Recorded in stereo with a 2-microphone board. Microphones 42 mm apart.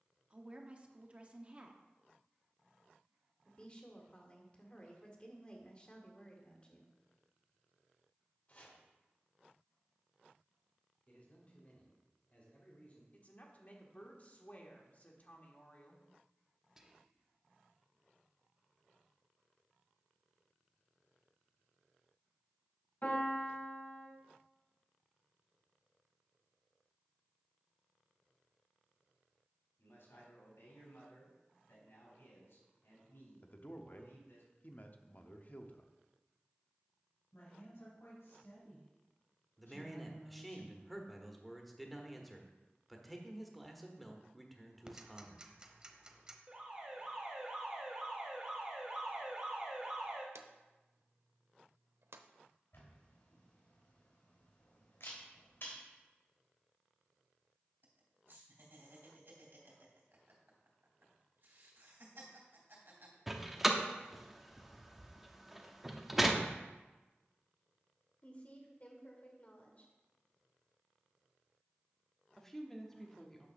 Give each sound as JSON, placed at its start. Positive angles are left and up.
{"t": 0.3, "sound": "a woman speaking", "side_deg": -30, "distance_m": 0.9}
{"t": 3.5, "sound": "a woman speaking", "side_deg": 25, "distance_m": 1.6}
{"t": 8.5, "sound": "chopping", "side_deg": 45, "distance_m": 2.0}
{"t": 11.1, "sound": "a man speaking", "side_deg": 40, "distance_m": 3.0}
{"t": 13.1, "sound": "a woman speaking", "side_deg": 35, "distance_m": 1.5}
{"t": 16.8, "sound": "whispering", "side_deg": -15, "distance_m": 0.8}
{"t": 23.0, "sound": "a piano", "side_deg": 50, "distance_m": 2.0}
{"t": 29.8, "sound": "a man speaking", "side_deg": 75, "distance_m": 4.0}
{"t": 33.4, "sound": "a man speaking", "side_deg": 45, "distance_m": 0.8}
{"t": 37.3, "sound": "a woman speaking", "side_deg": 75, "distance_m": 3.5}
{"t": 39.6, "sound": "a man speaking", "side_deg": 0, "distance_m": 1.3}
{"t": 44.9, "sound": "ticking", "side_deg": -15, "distance_m": 0.8}
{"t": 46.5, "sound": "an alarm", "side_deg": -25, "distance_m": 2.0}
{"t": 50.4, "sound": "a drawer", "side_deg": -80, "distance_m": 0.6}
{"t": 52.7, "sound": "a camera shutter", "side_deg": 60, "distance_m": 3.0}
{"t": 57.8, "sound": "laughter", "side_deg": -55, "distance_m": 3.0}
{"t": 63.3, "sound": "a door slam", "side_deg": -5, "distance_m": 0.8}
{"t": 68.2, "sound": "a woman speaking", "side_deg": 40, "distance_m": 1.7}
{"t": 72.4, "sound": "a woman speaking", "side_deg": 10, "distance_m": 1.1}